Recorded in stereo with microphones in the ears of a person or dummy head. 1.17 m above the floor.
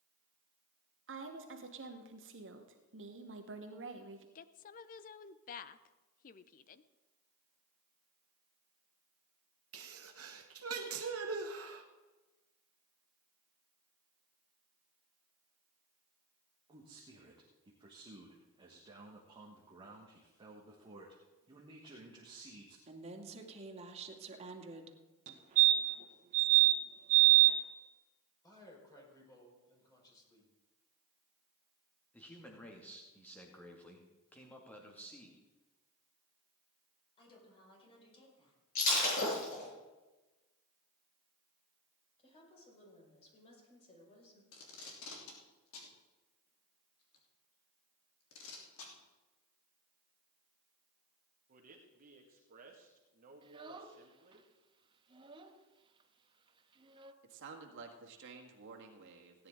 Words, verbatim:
I was as a gem concealed, me, my burning ray rev- Get some of his own back, he repeated. Good spirit, he pursued, as down upon the ground he fell before it. Your nature intercedes. And then Sir Kay lashed at Sir Andred. Fire, cried Gribaud unconsciously. The human race, he said gravely, came up out of sea. I don't know how I can undertake that. To help us a little in this, we must consider what is... Would it be expressed no more simply? No. It sounded like the strange warning wave that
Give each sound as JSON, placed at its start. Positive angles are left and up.
{"t": 1.1, "sound": "a woman speaking", "side_deg": -60, "distance_m": 1.1}
{"t": 4.3, "sound": "a woman speaking", "side_deg": 45, "distance_m": 0.6}
{"t": 9.7, "sound": "a sneeze", "side_deg": -70, "distance_m": 1.0}
{"t": 16.7, "sound": "a man speaking", "side_deg": -20, "distance_m": 1.5}
{"t": 22.9, "sound": "a woman speaking", "side_deg": -40, "distance_m": 2.0}
{"t": 25.3, "sound": "a fire alarm", "side_deg": -40, "distance_m": 1.8}
{"t": 28.4, "sound": "a man speaking", "side_deg": 15, "distance_m": 5.0}
{"t": 32.1, "sound": "a man speaking", "side_deg": 15, "distance_m": 2.0}
{"t": 37.2, "sound": "a woman speaking", "side_deg": 25, "distance_m": 5.5}
{"t": 38.8, "sound": "breaking glass", "side_deg": 45, "distance_m": 7.0}
{"t": 42.2, "sound": "a woman speaking", "side_deg": 30, "distance_m": 5.5}
{"t": 44.5, "sound": "tape being pulled", "side_deg": 70, "distance_m": 3.5}
{"t": 51.5, "sound": "a man speaking", "side_deg": -40, "distance_m": 2.0}
{"t": 53.4, "sound": "a child speaking", "side_deg": -30, "distance_m": 1.1}
{"t": 57.2, "sound": "a man speaking", "side_deg": -70, "distance_m": 1.8}